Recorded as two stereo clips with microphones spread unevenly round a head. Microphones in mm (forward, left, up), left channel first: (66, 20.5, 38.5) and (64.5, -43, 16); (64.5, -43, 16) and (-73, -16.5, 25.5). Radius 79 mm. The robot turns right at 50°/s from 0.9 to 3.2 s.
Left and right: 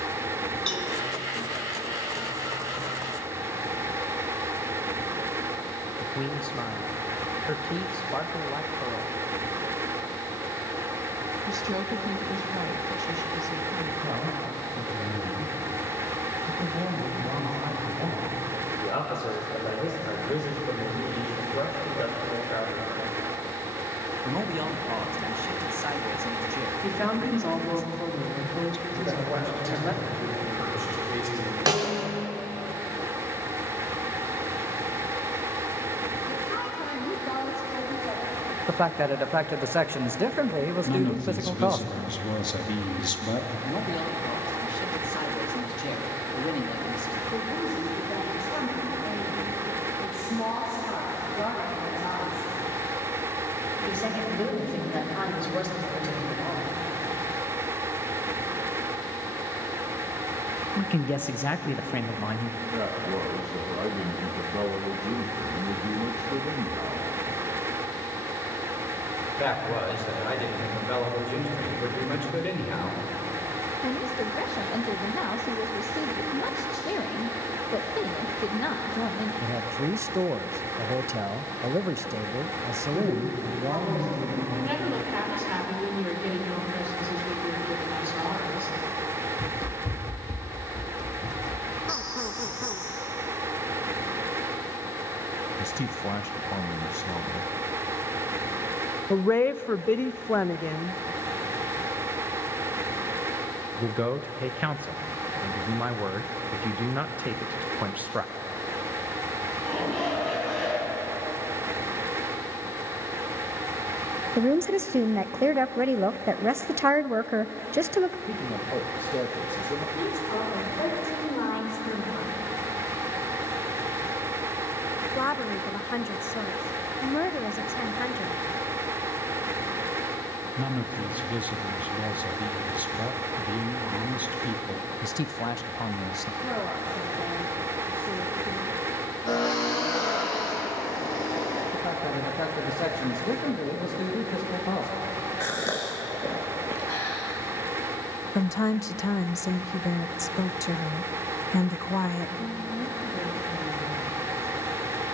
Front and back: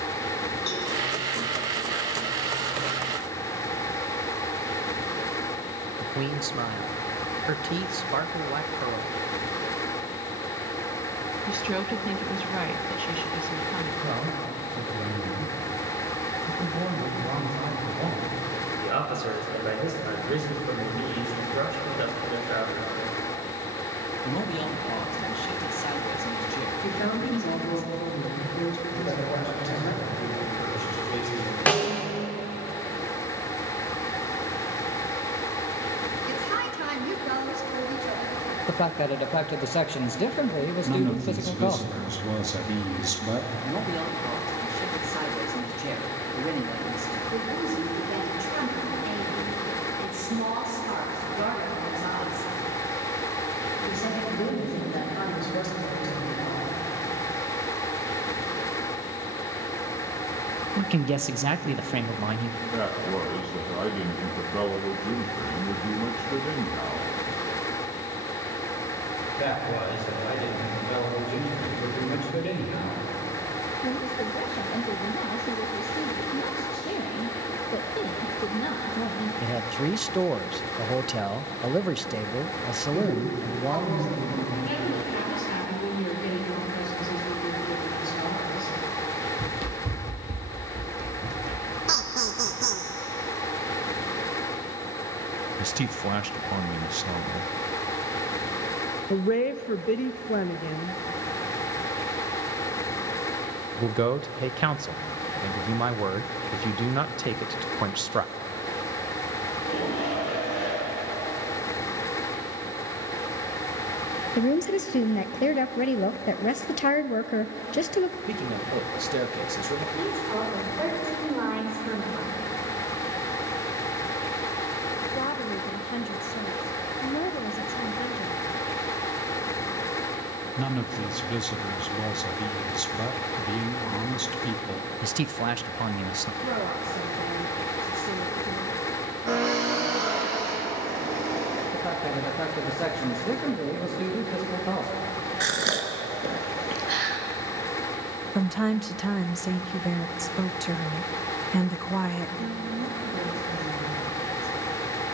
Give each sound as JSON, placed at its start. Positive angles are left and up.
{"t": 0.7, "sound": "a cowbell", "azimuth_deg": 15, "distance_m": 4.0}
{"t": 6.0, "sound": "a man speaking", "azimuth_deg": 175, "distance_m": 0.9}
{"t": 11.5, "sound": "a woman speaking", "azimuth_deg": -110, "distance_m": 1.3}
{"t": 14.0, "sound": "a man speaking", "azimuth_deg": -140, "distance_m": 4.5}
{"t": 18.8, "sound": "a man speaking", "azimuth_deg": 140, "distance_m": 4.0}
{"t": 24.2, "sound": "a man speaking", "azimuth_deg": -55, "distance_m": 2.0}
{"t": 26.8, "sound": "a woman speaking", "azimuth_deg": 10, "distance_m": 2.5}
{"t": 28.9, "sound": "a man speaking", "azimuth_deg": -50, "distance_m": 5.5}
{"t": 31.7, "sound": "a snare drum", "azimuth_deg": -90, "distance_m": 2.5}
{"t": 36.3, "sound": "a woman speaking", "azimuth_deg": 155, "distance_m": 2.5}
{"t": 38.7, "sound": "a man speaking", "azimuth_deg": -55, "distance_m": 1.0}
{"t": 40.9, "sound": "a man speaking", "azimuth_deg": 95, "distance_m": 1.4}
{"t": 43.6, "sound": "a man speaking", "azimuth_deg": 95, "distance_m": 2.0}
{"t": 47.3, "sound": "a woman speaking", "azimuth_deg": 145, "distance_m": 5.5}
{"t": 53.8, "sound": "a woman speaking", "azimuth_deg": 20, "distance_m": 6.0}
{"t": 60.8, "sound": "a man speaking", "azimuth_deg": 160, "distance_m": 0.9}
{"t": 62.6, "sound": "a man speaking", "azimuth_deg": -110, "distance_m": 1.6}
{"t": 69.4, "sound": "a man speaking", "azimuth_deg": 35, "distance_m": 4.0}
{"t": 73.8, "sound": "a woman speaking", "azimuth_deg": 45, "distance_m": 1.2}
{"t": 79.4, "sound": "a man speaking", "azimuth_deg": -100, "distance_m": 0.7}
{"t": 82.9, "sound": "a man speaking", "azimuth_deg": -130, "distance_m": 8.0}
{"t": 84.5, "sound": "a woman speaking", "azimuth_deg": -30, "distance_m": 4.0}
{"t": 89.4, "sound": "running footsteps", "azimuth_deg": 125, "distance_m": 1.8}
{"t": 91.9, "sound": "laughter", "azimuth_deg": 175, "distance_m": 0.9}
{"t": 95.6, "sound": "a man speaking", "azimuth_deg": 155, "distance_m": 0.6}
{"t": 99.1, "sound": "a woman speaking", "azimuth_deg": 30, "distance_m": 0.6}
{"t": 103.8, "sound": "a man speaking", "azimuth_deg": -135, "distance_m": 0.7}
{"t": 109.6, "sound": "a shout", "azimuth_deg": 5, "distance_m": 9.5}
{"t": 114.4, "sound": "a woman speaking", "azimuth_deg": -45, "distance_m": 0.6}
{"t": 118.3, "sound": "a man speaking", "azimuth_deg": 165, "distance_m": 1.5}
{"t": 120.0, "sound": "a woman speaking", "azimuth_deg": 90, "distance_m": 3.0}
{"t": 125.1, "sound": "a woman speaking", "azimuth_deg": 25, "distance_m": 0.8}
{"t": 130.6, "sound": "a man speaking", "azimuth_deg": -105, "distance_m": 0.9}
{"t": 135.0, "sound": "a man speaking", "azimuth_deg": 140, "distance_m": 0.5}
{"t": 136.4, "sound": "a woman speaking", "azimuth_deg": 175, "distance_m": 1.3}
{"t": 139.3, "sound": "a drill", "azimuth_deg": 100, "distance_m": 8.5}
{"t": 141.7, "sound": "a man speaking", "azimuth_deg": 80, "distance_m": 1.9}
{"t": 145.4, "sound": "a gasp", "azimuth_deg": 145, "distance_m": 2.0}
{"t": 148.3, "sound": "a woman speaking", "azimuth_deg": 70, "distance_m": 0.5}
{"t": 152.4, "sound": "a woman speaking", "azimuth_deg": 150, "distance_m": 1.7}